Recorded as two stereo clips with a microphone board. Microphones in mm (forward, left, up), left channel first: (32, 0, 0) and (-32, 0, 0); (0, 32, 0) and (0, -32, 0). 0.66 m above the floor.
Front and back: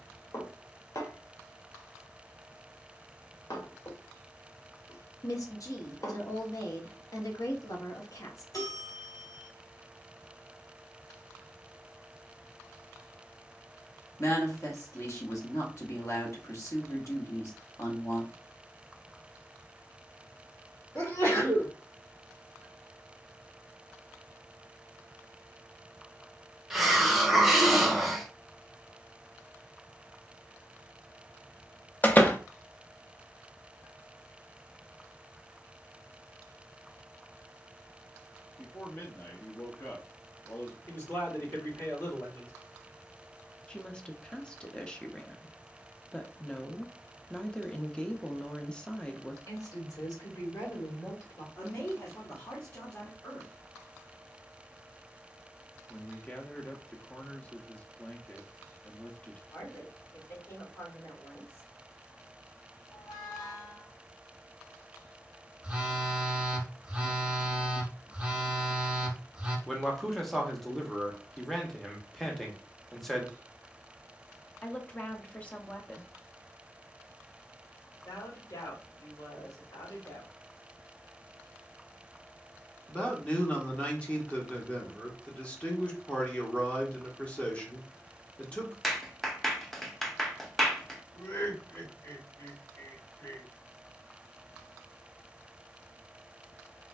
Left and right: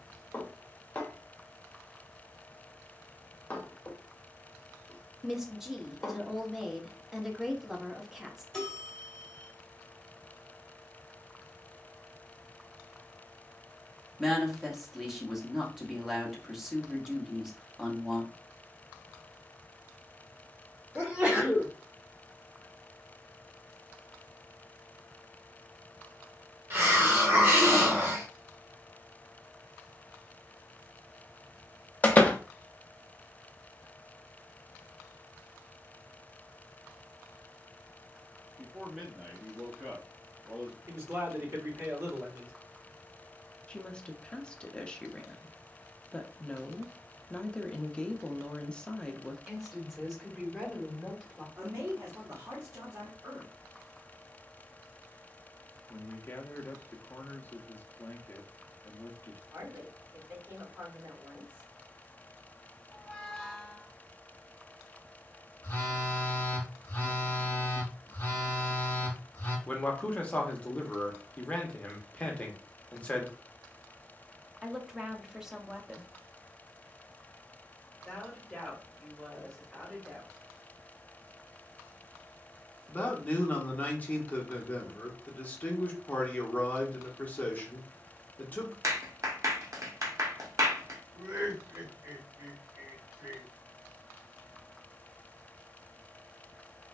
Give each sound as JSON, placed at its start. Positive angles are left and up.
{"t": 0.3, "sound": "dishes clattering", "azimuth_deg": 25, "distance_m": 1.2}
{"t": 5.2, "sound": "a woman speaking", "azimuth_deg": -5, "distance_m": 0.9}
{"t": 8.5, "sound": "a bell", "azimuth_deg": 10, "distance_m": 2.0}
{"t": 14.2, "sound": "a woman speaking", "azimuth_deg": -5, "distance_m": 1.3}
{"t": 20.9, "sound": "a sneeze", "azimuth_deg": -25, "distance_m": 2.0}
{"t": 26.7, "sound": "a hiss", "azimuth_deg": -95, "distance_m": 1.0}
{"t": 32.0, "sound": "a door slam", "azimuth_deg": 45, "distance_m": 0.5}
{"t": 38.6, "sound": "a man speaking", "azimuth_deg": -10, "distance_m": 0.7}
{"t": 40.9, "sound": "a man speaking", "azimuth_deg": -50, "distance_m": 2.5}
{"t": 43.7, "sound": "a woman speaking", "azimuth_deg": 50, "distance_m": 0.6}
{"t": 49.5, "sound": "a woman speaking", "azimuth_deg": -5, "distance_m": 2.0}
{"t": 51.5, "sound": "a man speaking", "azimuth_deg": -50, "distance_m": 1.3}
{"t": 55.9, "sound": "a man speaking", "azimuth_deg": 60, "distance_m": 0.6}
{"t": 59.5, "sound": "a woman speaking", "azimuth_deg": -45, "distance_m": 2.5}
{"t": 62.9, "sound": "a squeak", "azimuth_deg": 10, "distance_m": 1.0}
{"t": 65.6, "sound": "a phone buzzing", "azimuth_deg": 115, "distance_m": 1.4}
{"t": 69.7, "sound": "a man speaking", "azimuth_deg": 80, "distance_m": 0.8}
{"t": 74.6, "sound": "a woman speaking", "azimuth_deg": -20, "distance_m": 0.6}
{"t": 78.0, "sound": "a woman speaking", "azimuth_deg": 10, "distance_m": 2.0}
{"t": 82.9, "sound": "a man speaking", "azimuth_deg": 55, "distance_m": 1.0}
{"t": 88.8, "sound": "a clap", "azimuth_deg": -85, "distance_m": 0.9}
{"t": 91.1, "sound": "laughter", "azimuth_deg": -45, "distance_m": 2.5}